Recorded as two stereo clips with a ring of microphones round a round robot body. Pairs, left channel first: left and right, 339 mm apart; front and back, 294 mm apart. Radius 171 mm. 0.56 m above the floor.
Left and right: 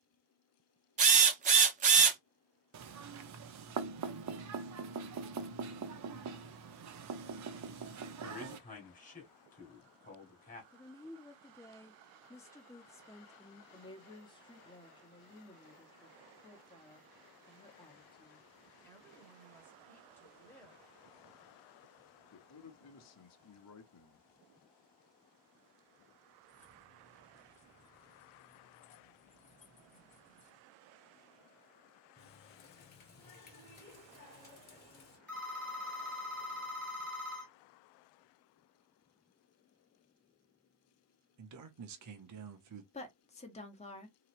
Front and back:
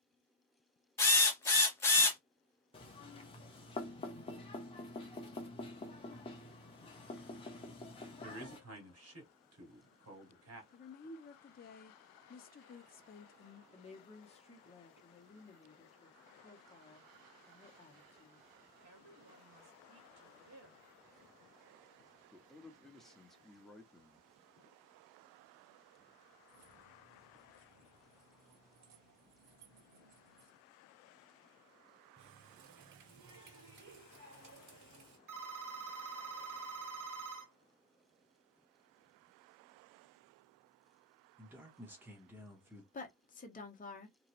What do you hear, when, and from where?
1.0 s a drill: 65° right, 0.7 m
2.7 s knocking: 70° right, 0.7 m
8.2 s a man speaking: 155° left, 2 m
10.7 s a woman speaking: 15° left, 0.7 m
13.7 s a woman speaking: 35° left, 1.1 m
18.8 s a woman speaking: 170° left, 1.9 m
22.3 s a man speaking: 90° left, 1.1 m
26.4 s keys jangling: 160° left, 1.3 m
32.2 s a running tap: 155° left, 1.7 m
35.3 s a phone ringing: 175° left, 1.3 m
41.4 s a man speaking: 100° right, 0.9 m
42.9 s a woman speaking: 35° left, 1.0 m